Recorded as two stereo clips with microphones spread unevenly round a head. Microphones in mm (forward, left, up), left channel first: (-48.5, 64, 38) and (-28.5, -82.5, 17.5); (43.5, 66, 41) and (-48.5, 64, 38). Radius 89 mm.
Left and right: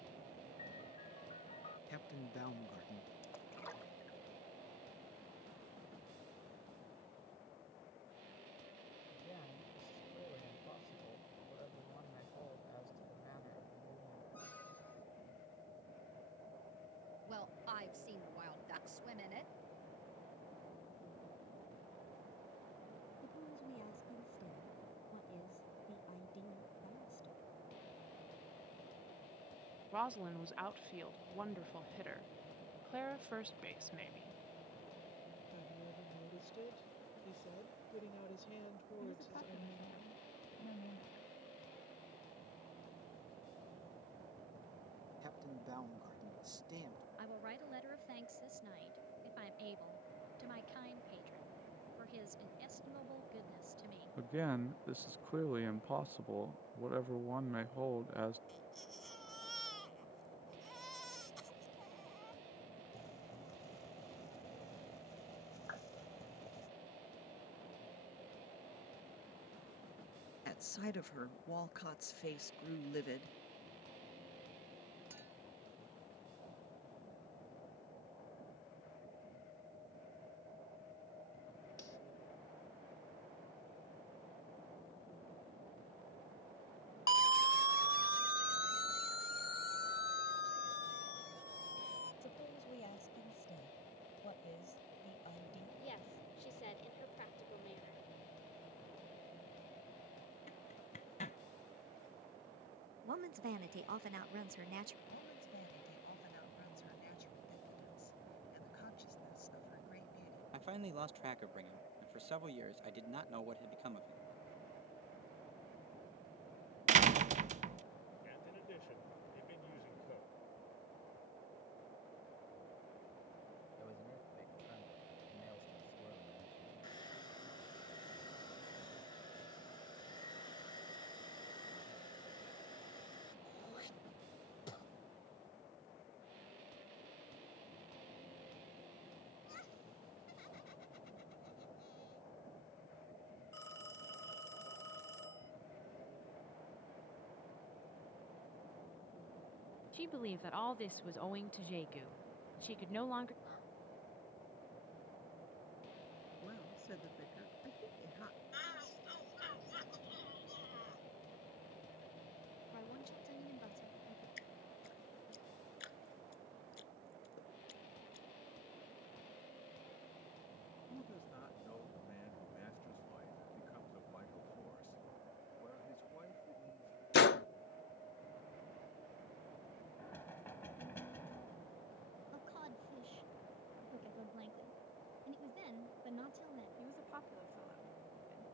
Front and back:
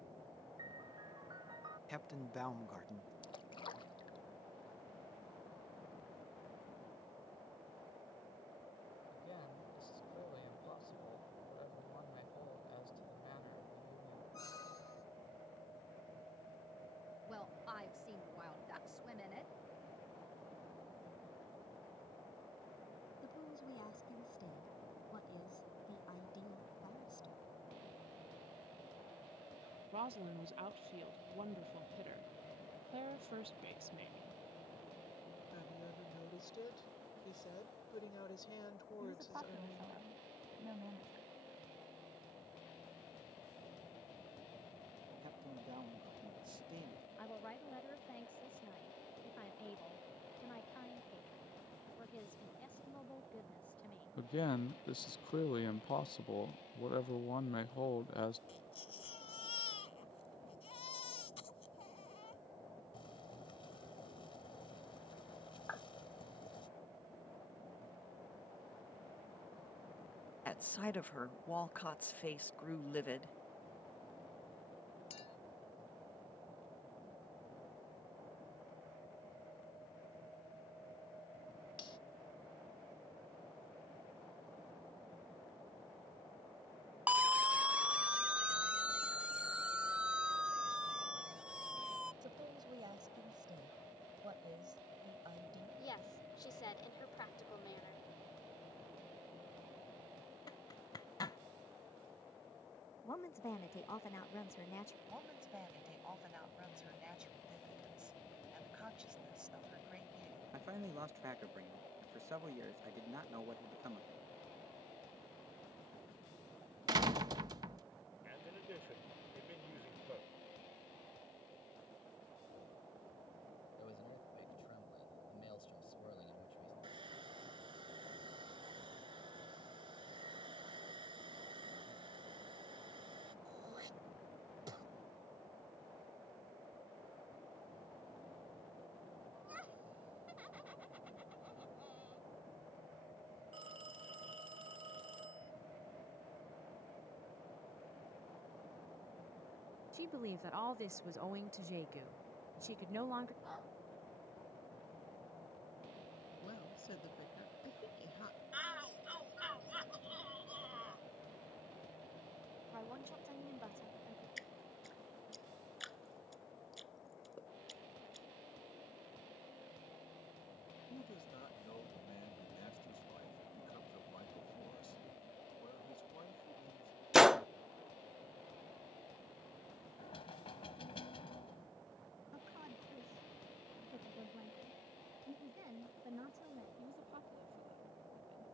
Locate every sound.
0.6 s a piano: 140° left
1.9 s a man speaking: 90° left
3.2 s a splash: 20° left
9.1 s a man speaking: 30° left
14.3 s a squeak: 30° left
17.3 s a woman speaking: 95° right
23.2 s a woman speaking: 40° left
29.9 s a woman speaking: 160° right
35.5 s a woman speaking: 40° left
39.0 s a woman speaking: 125° left
45.2 s a man speaking: 140° right
47.2 s a woman speaking: 75° right
54.2 s a man speaking: 10° right
58.5 s a baby crying: 10° left
62.9 s boiling: 25° left
65.7 s a clap: 75° left
70.5 s a woman speaking: 75° left
75.1 s a clink: straight ahead
81.8 s cutlery clinking: 25° left
87.1 s a siren: 110° left; by 92.1 s 100° left
92.2 s a woman speaking: 140° left
95.8 s a woman speaking: 45° left
100.5 s a zipper: 45° left
103.0 s a woman speaking: 65° right
105.1 s a woman speaking: 100° left
110.5 s a man speaking: 120° right
116.9 s a door slam: 120° right
118.2 s a man speaking: 115° left
123.8 s a man speaking: 20° left
126.8 s a hair dryer: 155° left
133.4 s throat clearing: 145° left
139.3 s laughter: 110° left
143.5 s a phone ringing: 165° left
149.9 s a woman speaking: straight behind
153.4 s a dog barking: 95° left
156.4 s a woman speaking: 20° left
158.5 s a shout: 110° left
162.7 s a woman speaking: 115° left
164.4 s dripping: 90° left
167.4 s a pop: 75° left
170.9 s a man speaking: 15° left
177.1 s a gunshot: 95° left
180.0 s knocking: 20° left
182.3 s a woman speaking: 120° right
186.8 s a woman speaking: 155° right